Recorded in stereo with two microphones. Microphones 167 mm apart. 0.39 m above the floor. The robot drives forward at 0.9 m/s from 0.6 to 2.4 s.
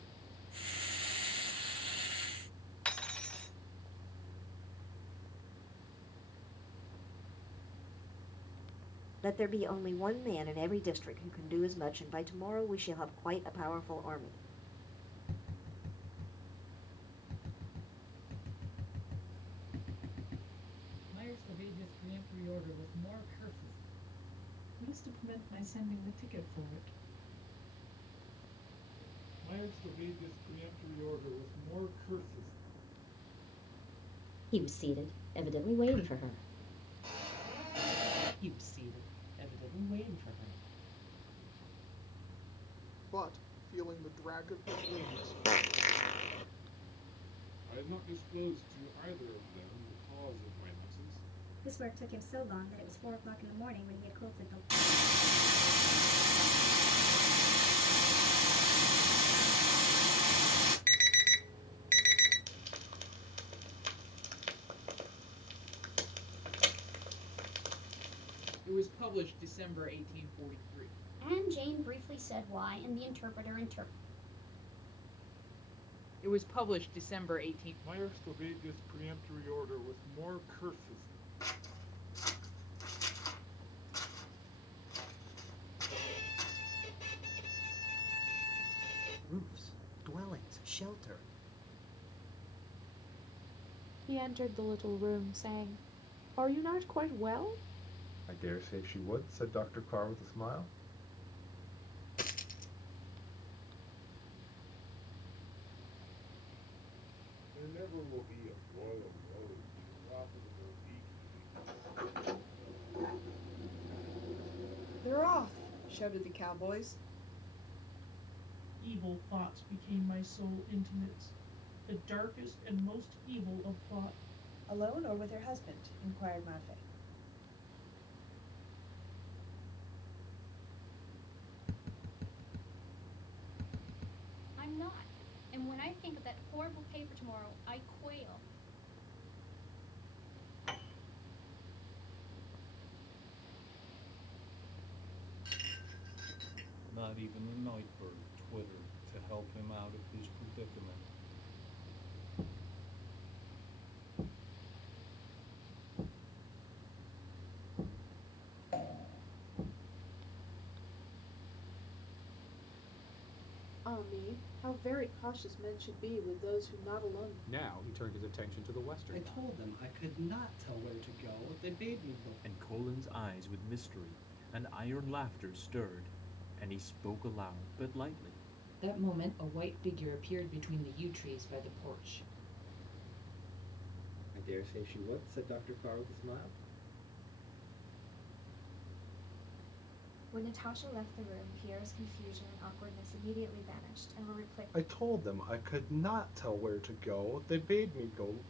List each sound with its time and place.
2.9 s cutlery clinking: 5° left (ahead or behind), 1.1 m
9.2 s a woman speaking: 10° left (ahead or behind), 1.0 m
15.3 s tapping: 60° right (ahead or behind), 3 m
21.1 s a man speaking: 80° right, 5 m
24.8 s a woman speaking: 60° right (ahead or behind), 3.5 m
29.4 s a man speaking: 50° right (ahead or behind), 4.5 m
34.5 s a woman speaking: 40° left (ahead or behind), 1.0 m
35.9 s a squeak: 35° right (ahead or behind), 3 m
38.4 s a woman speaking: 50° right (ahead or behind), 2 m
43.1 s a woman speaking: 20° left (ahead or behind), 1.0 m
44.7 s a bird: 45° left (ahead or behind), 0.8 m
47.7 s a man speaking: 70° right (ahead or behind), 3.5 m
51.6 s a woman speaking: 80° right, 5 m
54.7 s a hiss: 35° right (ahead or behind), 3.5 m
60.9 s an alarm: 50° right (ahead or behind), 1.5 m
62.5 s frying: 50° right (ahead or behind), 2.0 m
68.7 s a woman speaking: 65° right (ahead or behind), 4 m
71.2 s a woman speaking: 35° right (ahead or behind), 2 m
76.2 s a woman speaking: 10° left (ahead or behind), 0.8 m
77.8 s a man speaking: 10° right (ahead or behind), 1.2 m
81.4 s scissors: 20° left (ahead or behind), 1.7 m
85.9 s a violin: 45° left (ahead or behind), 1.8 m
89.3 s a man speaking: 5° right (ahead or behind), 1.1 m
94.1 s a woman speaking: 25° right (ahead or behind), 0.8 m
98.3 s a man speaking: 20° left (ahead or behind), 1.9 m
102.2 s a dropped coin: 55° left (ahead or behind), 0.8 m
107.5 s a man speaking: 80° right, 5.5 m
111.5 s a sliding door: 85° right, 4 m
115.0 s a woman speaking: 50° left (ahead or behind), 1.9 m
118.8 s a woman speaking: 70° right (ahead or behind), 3.5 m
124.7 s a woman speaking: 45° right (ahead or behind), 2.0 m
131.7 s tapping: 70° right (ahead or behind), 0.7 m
134.6 s a woman speaking: 55° left (ahead or behind), 1.9 m
140.7 s a piano: centre (ahead or behind), 1.7 m
145.4 s a clink: 30° right (ahead or behind), 1.9 m
146.9 s a man speaking: 50° right (ahead or behind), 1.6 m
152.4 s a thud: 30° right (ahead or behind), 2.5 m
158.7 s a pop: 55° left (ahead or behind), 0.9 m
163.8 s a woman speaking: 25° left (ahead or behind), 1.5 m
167.5 s a man speaking: 25° left (ahead or behind), 0.9 m
169.1 s a man speaking: 70° right (ahead or behind), 3 m
172.4 s a man speaking: 5° right (ahead or behind), 0.9 m
178.8 s a woman speaking: 45° right (ahead or behind), 3.5 m
184.3 s a man speaking: 65° right (ahead or behind), 5 m
190.3 s a woman speaking: 25° right (ahead or behind), 2 m
194.7 s a man speaking: 20° right (ahead or behind), 1.3 m